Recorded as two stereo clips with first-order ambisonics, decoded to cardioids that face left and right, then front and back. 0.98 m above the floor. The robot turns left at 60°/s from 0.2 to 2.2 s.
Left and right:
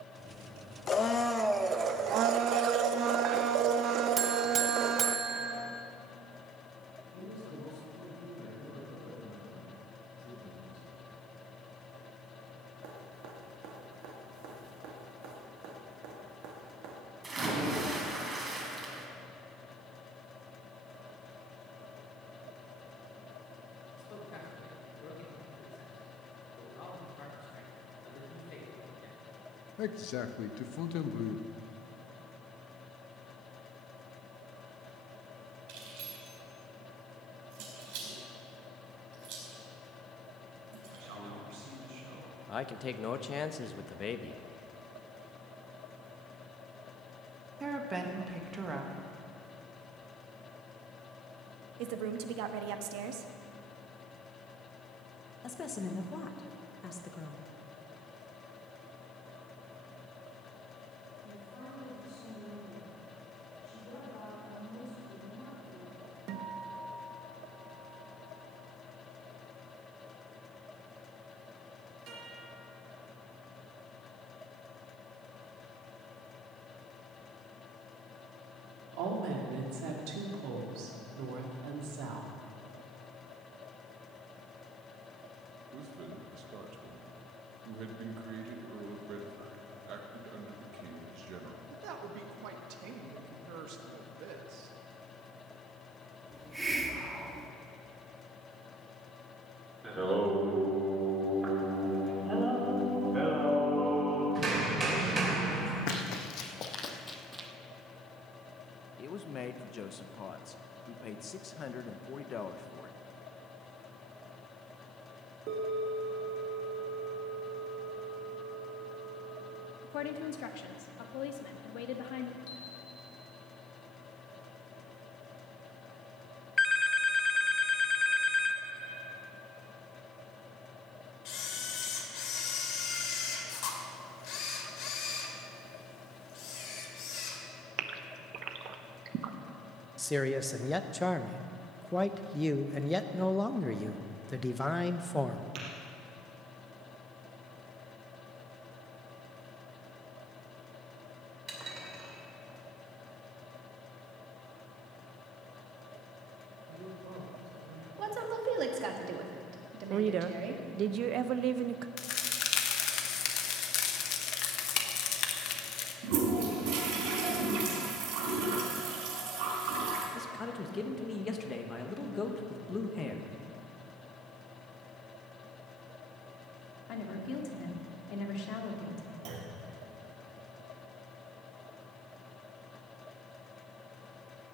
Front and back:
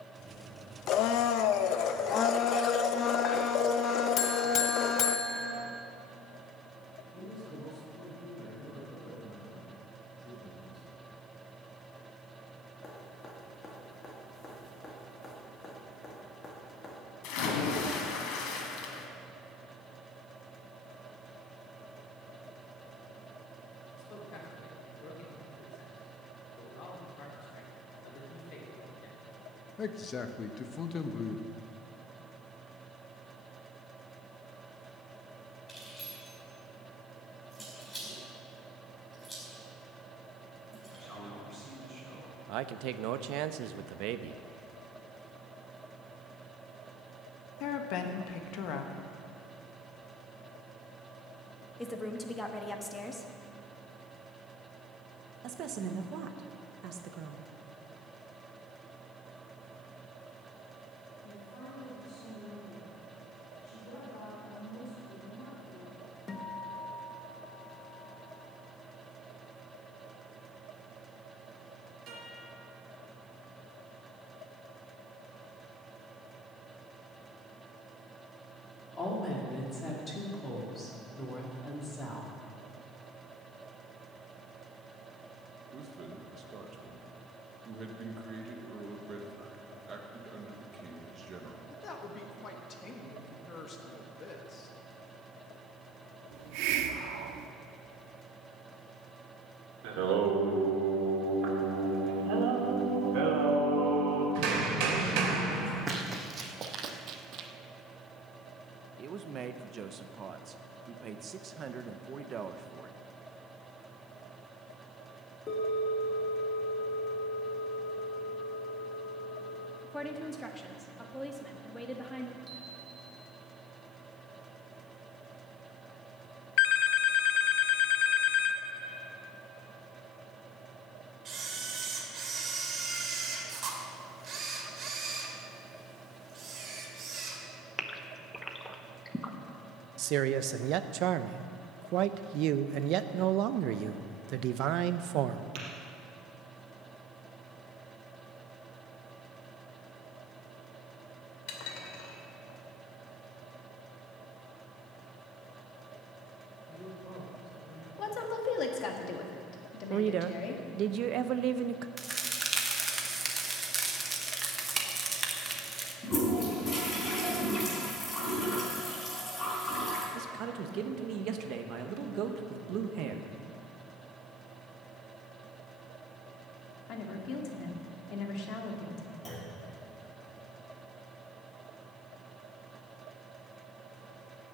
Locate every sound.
0.9 s a blender: 30° left, 0.7 m; by 5.2 s 50° right, 0.7 m
4.2 s a buzzer: 35° right, 1.1 m
7.1 s a man speaking: 75° left, 5 m
12.8 s dripping: 70° right, 2 m
17.2 s a splash: 15° right, 2.5 m
23.9 s a man speaking: 45° left, 2.5 m
29.8 s a man speaking: 65° left, 0.7 m
35.7 s keys jangling: 80° right, 5 m
40.9 s a man speaking: 85° right, 5.5 m
42.5 s a man speaking: 155° left, 0.7 m
47.6 s a woman speaking: 20° right, 1.4 m
51.8 s a woman speaking: 85° right, 1.1 m
55.4 s a woman speaking: 150° left, 1.0 m
61.2 s a woman speaking: 45° left, 4 m
66.3 s a guitar: 70° right, 1.0 m
72.1 s a guitar: 130° right, 4 m
78.9 s a woman speaking: 75° right, 2.5 m
85.7 s a man speaking: 125° right, 1.3 m
91.7 s a woman speaking: 60° right, 1.5 m
96.3 s a hiss: 170° right, 0.9 m
99.8 s singing: 165° right, 2.5 m
104.3 s hammering: 160° right, 3 m
105.9 s running footsteps: 105° left, 2 m; by 107.5 s 160° right, 1.3 m
109.0 s a man speaking: 135° left, 0.6 m
115.5 s a bell: 60° right, 2.0 m
119.8 s a woman speaking: 90° left, 1.3 m
122.5 s a chime: 100° left, 1.6 m
126.6 s a phone ringing: 10° left, 0.7 m
131.2 s a camera shutter: 120° left, 2 m
137.8 s a gasp: 85° right, 0.8 m
140.0 s a man speaking: 175° left, 0.6 m
145.6 s tapping: 140° right, 4 m
151.5 s dishes clattering: 15° right, 2.5 m
156.7 s a woman speaking: 75° right, 4.5 m
158.0 s a woman speaking: 50° right, 1.7 m
159.9 s a woman speaking: 135° right, 0.6 m
162.0 s a crack: 105° left, 1.2 m
166.0 s a toilet flushing: 80° right, 4 m
170.2 s a man speaking: 155° left, 1.2 m
176.9 s a woman speaking: 45° left, 1.8 m
179.2 s a clunk: 85° right, 2.5 m